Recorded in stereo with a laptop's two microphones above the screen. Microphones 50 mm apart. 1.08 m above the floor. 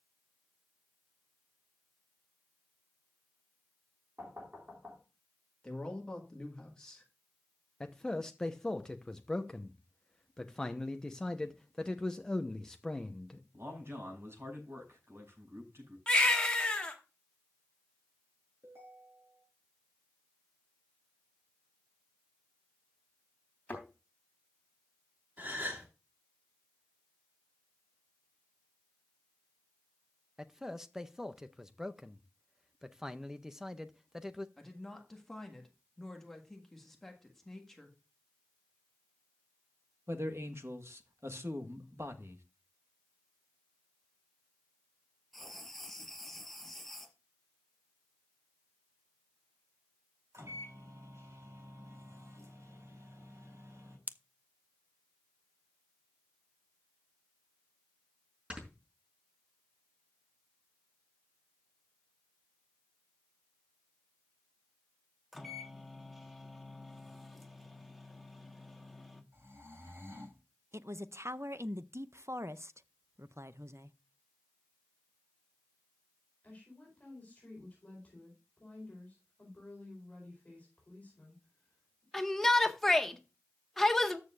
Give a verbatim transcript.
They were all about the new house. At first they thought it was broken, but finally decided that it was only sprained. Long John was hard at work, going from group to group. At first they thought it was broken, but finally decided that it was... I did not define it, nor do I think you suspect its nature. Whether angels assume bodies. It was a tower in the deep forest, replied Jose. As she went down the street which led to it, Blinders, a burly, ruddy-faced policeman... I'm not afraid! I was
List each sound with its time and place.
4.2 s knocking: 35° right (ahead or behind), 3 m
5.6 s a man speaking: 15° left (ahead or behind), 1.7 m
7.8 s a man speaking: 15° left (ahead or behind), 0.7 m
13.5 s a man speaking: 60° right (ahead or behind), 6.5 m
16.1 s a baby crying: 20° left (ahead or behind), 1.3 m
18.6 s a ringtone: 60° right (ahead or behind), 7 m
23.7 s a thud: 30° left (ahead or behind), 3 m
25.4 s a gasp: 40° right (ahead or behind), 2.5 m
30.4 s a man speaking: 10° right (ahead or behind), 0.6 m
34.6 s a woman speaking: 10° left (ahead or behind), 1.6 m
40.1 s a man speaking: 60° right (ahead or behind), 1.5 m
45.3 s writing: centre (ahead or behind), 4 m
50.3 s a microwave: 80° right, 5 m
54.1 s a pop: 35° right (ahead or behind), 0.5 m
58.5 s snoring: 25° right (ahead or behind), 5 m
65.3 s a microwave: centre (ahead or behind), 1.4 m
69.3 s snoring: 55° right (ahead or behind), 8 m
70.7 s a man speaking: 65° right (ahead or behind), 0.6 m
76.4 s a woman speaking: 30° left (ahead or behind), 4.5 m
82.1 s a shout: 5° left (ahead or behind), 1.6 m